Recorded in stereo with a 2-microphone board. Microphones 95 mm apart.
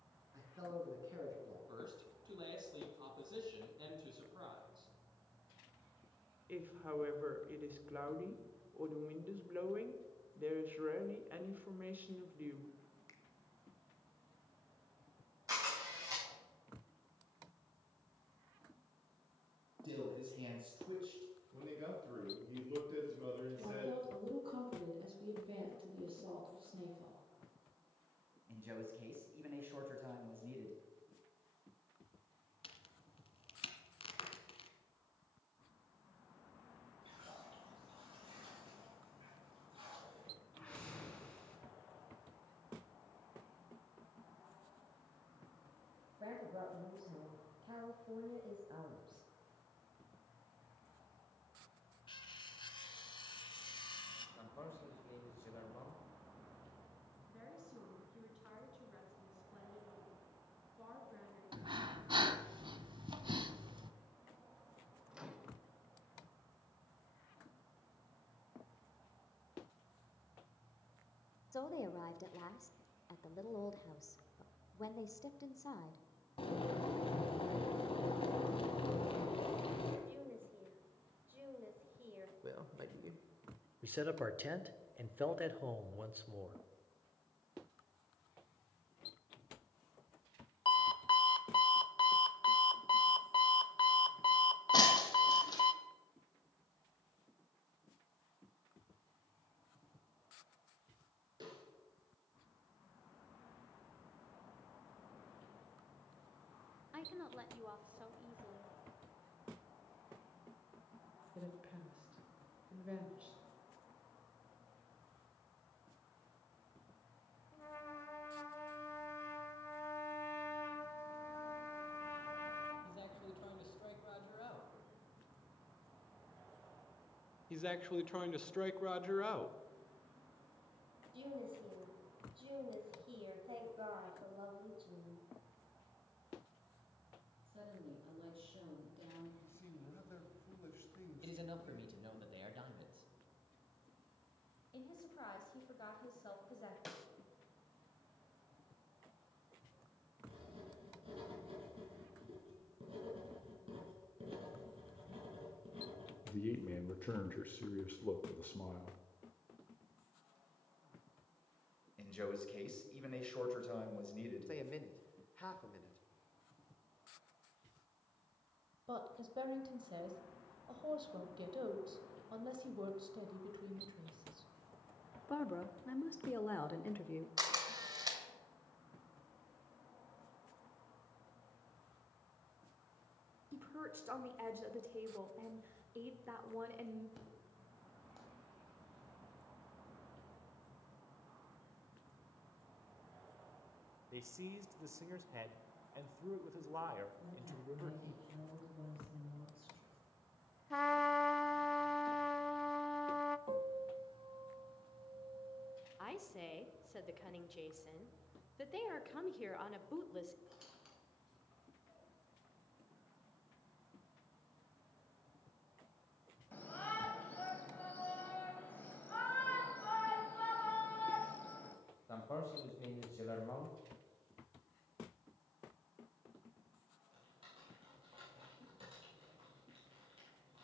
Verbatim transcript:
I fell over the carriage block. First, to lay asleep opposition and to surprise. If, however, it is cloudy or the wind is blowing, there is rarely any formation of dew. Still, his hands twitched. When they got through, he looked at his mother and I said, I felt a little comforted as we advanced to the assault of Snæfell. In Joe's case, even a shorter time was needed. Frank brought news home. California is ours. Unfortunately, his sugar mom. Very soon, he retired to rest in a splendid home, far grander. So they arrived at last at the little old house. When they stepped inside, June is here. June is here. Well, my dear. We set up our tent and felt at home once more. I cannot let you off so easily. It had passed and vanished. He's actually trying to strike Roger out. He's actually trying to strike Roger out. June is here. June is here. Thank God for lovely June. Suddenly, a light shone down. Seen none of their foolish things. It is enough for me to know that they are diamonds. In his surprise, he forgot his self-possession. The ape-man returned her serious look with a smile. In Joe's case, even a shorter time was needed. Say a minute, half a minute. But, as Barrington says, a horse won't get oats unless he works steady between the traces. Barbara, I must be allowed an interview. He perched on the edge of the table and ate that one and... They seized the singer's head and threw it with his lyre into the river. I say, said the cunning Jason, that they are come here on a bootless... Some person is being the chiller mom.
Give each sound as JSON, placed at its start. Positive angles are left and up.
{"t": 0.3, "sound": "a man speaking", "side_deg": -40, "distance_m": 4.5}
{"t": 1.7, "sound": "a man speaking", "side_deg": -50, "distance_m": 3.5}
{"t": 6.5, "sound": "a woman speaking", "side_deg": -20, "distance_m": 1.4}
{"t": 13.1, "sound": "a finger snap", "side_deg": 35, "distance_m": 1.7}
{"t": 15.5, "sound": "a camera shutter", "side_deg": -35, "distance_m": 7.5}
{"t": 19.8, "sound": "a man speaking", "side_deg": -65, "distance_m": 2.5}
{"t": 21.5, "sound": "a man speaking", "side_deg": -45, "distance_m": 7.0}
{"t": 23.6, "sound": "a woman speaking", "side_deg": -70, "distance_m": 6.0}
{"t": 28.5, "sound": "a man speaking", "side_deg": -25, "distance_m": 2.5}
{"t": 32.6, "sound": "a crack", "side_deg": 85, "distance_m": 1.3}
{"t": 37.0, "sound": "a splash", "side_deg": -70, "distance_m": 5.5}
{"t": 40.6, "sound": "a whoosh", "side_deg": 10, "distance_m": 2.5}
{"t": 46.2, "sound": "a woman speaking", "side_deg": -55, "distance_m": 2.0}
{"t": 52.1, "sound": "cutlery clinking", "side_deg": 55, "distance_m": 1.3}
{"t": 54.4, "sound": "a man speaking", "side_deg": 25, "distance_m": 1.8}
{"t": 57.3, "sound": "a woman speaking", "side_deg": -10, "distance_m": 5.0}
{"t": 61.5, "sound": "breathing", "side_deg": -55, "distance_m": 0.8}
{"t": 65.1, "sound": "a microwave", "side_deg": -10, "distance_m": 1.0}
{"t": 71.5, "sound": "a woman speaking", "side_deg": 35, "distance_m": 0.9}
{"t": 76.4, "sound": "boiling", "side_deg": 75, "distance_m": 2.0}
{"t": 80.1, "sound": "a woman speaking", "side_deg": -20, "distance_m": 1.7}
{"t": 82.4, "sound": "a man speaking", "side_deg": -45, "distance_m": 1.0}
{"t": 83.8, "sound": "a man speaking", "side_deg": -20, "distance_m": 0.8}
{"t": 90.7, "sound": "an alarm clock", "side_deg": 60, "distance_m": 0.6}
{"t": 94.7, "sound": "breaking glass", "side_deg": 45, "distance_m": 2.5}
{"t": 101.4, "sound": "a snare drum", "side_deg": -50, "distance_m": 4.0}
{"t": 106.9, "sound": "a woman speaking", "side_deg": -15, "distance_m": 1.0}
{"t": 111.3, "sound": "a woman speaking", "side_deg": -15, "distance_m": 1.5}
{"t": 117.5, "sound": "a trumpet", "side_deg": 25, "distance_m": 1.3}
{"t": 122.8, "sound": "a man speaking", "side_deg": 60, "distance_m": 2.5}
{"t": 127.5, "sound": "a man speaking", "side_deg": 10, "distance_m": 0.7}
{"t": 131.1, "sound": "a woman speaking", "side_deg": -65, "distance_m": 2.5}
{"t": 137.5, "sound": "a woman speaking", "side_deg": -75, "distance_m": 6.0}
{"t": 139.4, "sound": "a man speaking", "side_deg": 25, "distance_m": 2.0}
{"t": 141.2, "sound": "a man speaking", "side_deg": -70, "distance_m": 1.9}
{"t": 144.7, "sound": "a woman speaking", "side_deg": 50, "distance_m": 1.7}
{"t": 146.8, "sound": "a snare drum", "side_deg": 0, "distance_m": 1.3}
{"t": 150.3, "sound": "writing", "side_deg": -75, "distance_m": 5.0}
{"t": 156.2, "sound": "a man speaking", "side_deg": 20, "distance_m": 1.0}
{"t": 162.0, "sound": "a man speaking", "side_deg": 10, "distance_m": 2.5}
{"t": 164.5, "sound": "a man speaking", "side_deg": 15, "distance_m": 1.2}
{"t": 168.9, "sound": "a woman speaking", "side_deg": -55, "distance_m": 1.7}
{"t": 175.3, "sound": "a woman speaking", "side_deg": 20, "distance_m": 0.9}
{"t": 177.4, "sound": "a camera shutter", "side_deg": -45, "distance_m": 1.7}
{"t": 183.5, "sound": "a woman speaking", "side_deg": -25, "distance_m": 1.4}
{"t": 187.2, "sound": "an explosion", "side_deg": 0, "distance_m": 3.0}
{"t": 194.1, "sound": "a man speaking", "side_deg": -35, "distance_m": 1.0}
{"t": 197.2, "sound": "a woman speaking", "side_deg": -70, "distance_m": 9.0}
{"t": 200.7, "sound": "a trumpet", "side_deg": 5, "distance_m": 0.5}
{"t": 203.5, "sound": "a piano", "side_deg": -65, "distance_m": 0.7}
{"t": 206.0, "sound": "a woman speaking", "side_deg": 0, "distance_m": 1.0}
{"t": 210.5, "sound": "a squeak", "side_deg": -5, "distance_m": 4.0}
{"t": 216.5, "sound": "a shout", "side_deg": 20, "distance_m": 2.5}
{"t": 222.1, "sound": "a man speaking", "side_deg": 30, "distance_m": 1.8}
{"t": 227.1, "sound": "typing on a keyboard", "side_deg": -70, "distance_m": 7.0}